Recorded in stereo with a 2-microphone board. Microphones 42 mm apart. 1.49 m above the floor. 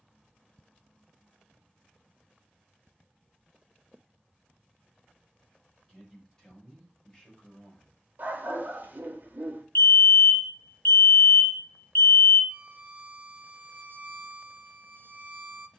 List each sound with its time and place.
5.9 s a man speaking: 20° left (ahead or behind), 6 m
8.2 s a dog barking: 50° right (ahead or behind), 1.8 m
9.8 s a fire alarm: 55° left (ahead or behind), 1.6 m
12.5 s a violin: 45° right (ahead or behind), 0.7 m